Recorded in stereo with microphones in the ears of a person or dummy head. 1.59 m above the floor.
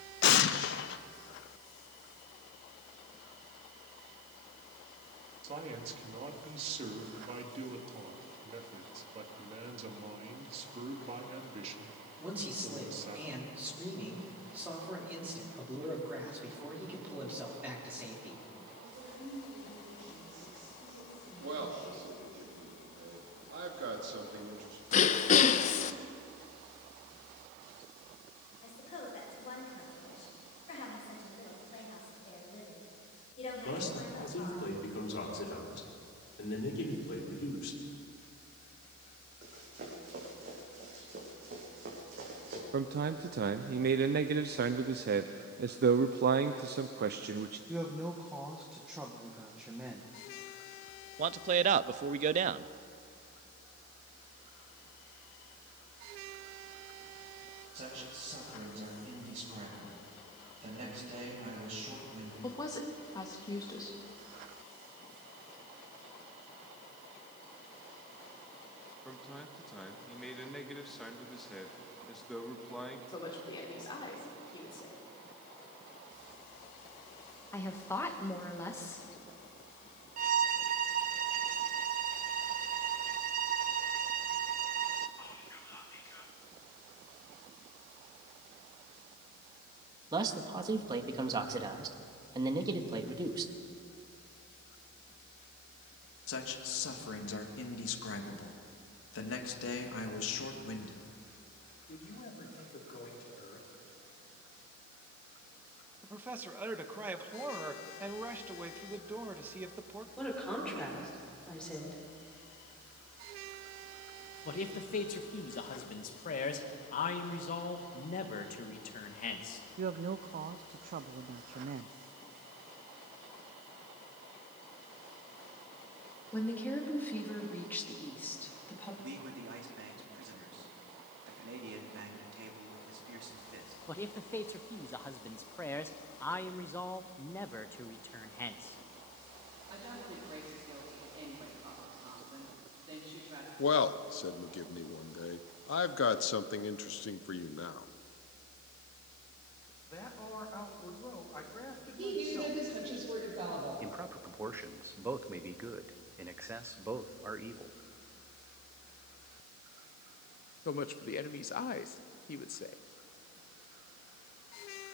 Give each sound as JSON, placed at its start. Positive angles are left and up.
{"t": 0.2, "sound": "an explosion", "side_deg": 60, "distance_m": 0.7}
{"t": 5.4, "sound": "a man speaking", "side_deg": -35, "distance_m": 3.0}
{"t": 12.2, "sound": "a man speaking", "side_deg": -5, "distance_m": 4.5}
{"t": 18.8, "sound": "a woman speaking", "side_deg": -80, "distance_m": 6.5}
{"t": 21.4, "sound": "a man speaking", "side_deg": -70, "distance_m": 3.5}
{"t": 24.9, "sound": "throat clearing", "side_deg": 45, "distance_m": 1.0}
{"t": 28.6, "sound": "a woman speaking", "side_deg": 35, "distance_m": 8.0}
{"t": 33.6, "sound": "a man speaking", "side_deg": 75, "distance_m": 5.0}
{"t": 39.4, "sound": "running footsteps", "side_deg": -45, "distance_m": 8.0}
{"t": 42.7, "sound": "a man speaking", "side_deg": -60, "distance_m": 0.7}
{"t": 47.7, "sound": "a man speaking", "side_deg": 0, "distance_m": 1.6}
{"t": 51.2, "sound": "a man speaking", "side_deg": -40, "distance_m": 0.6}
{"t": 57.7, "sound": "a man speaking", "side_deg": -45, "distance_m": 7.0}
{"t": 62.4, "sound": "a woman speaking", "side_deg": 20, "distance_m": 2.0}
{"t": 69.0, "sound": "a man speaking", "side_deg": 0, "distance_m": 1.4}
{"t": 73.1, "sound": "a woman speaking", "side_deg": 20, "distance_m": 3.5}
{"t": 77.5, "sound": "a woman speaking", "side_deg": 10, "distance_m": 1.9}
{"t": 80.2, "sound": "a violin", "side_deg": -50, "distance_m": 0.5}
{"t": 85.2, "sound": "whispering", "side_deg": 10, "distance_m": 2.5}
{"t": 90.1, "sound": "a man speaking", "side_deg": -20, "distance_m": 1.9}
{"t": 96.3, "sound": "a man speaking", "side_deg": 85, "distance_m": 2.5}
{"t": 101.9, "sound": "a man speaking", "side_deg": 45, "distance_m": 3.5}
{"t": 106.0, "sound": "a man speaking", "side_deg": -10, "distance_m": 1.5}
{"t": 110.2, "sound": "a woman speaking", "side_deg": 5, "distance_m": 6.5}
{"t": 114.5, "sound": "a man speaking", "side_deg": 40, "distance_m": 1.7}
{"t": 119.8, "sound": "a man speaking", "side_deg": -50, "distance_m": 0.6}
{"t": 126.3, "sound": "a woman speaking", "side_deg": 10, "distance_m": 3.5}
{"t": 129.0, "sound": "a man speaking", "side_deg": -70, "distance_m": 2.5}
{"t": 133.9, "sound": "a man speaking", "side_deg": 5, "distance_m": 0.8}
{"t": 139.7, "sound": "a woman speaking", "side_deg": -30, "distance_m": 3.0}
{"t": 143.6, "sound": "a man speaking", "side_deg": 90, "distance_m": 0.8}
{"t": 149.9, "sound": "a man speaking", "side_deg": 10, "distance_m": 3.0}
{"t": 152.0, "sound": "a woman speaking", "side_deg": -35, "distance_m": 6.5}
{"t": 153.8, "sound": "a man speaking", "side_deg": -15, "distance_m": 0.9}
{"t": 160.7, "sound": "a woman speaking", "side_deg": 45, "distance_m": 0.7}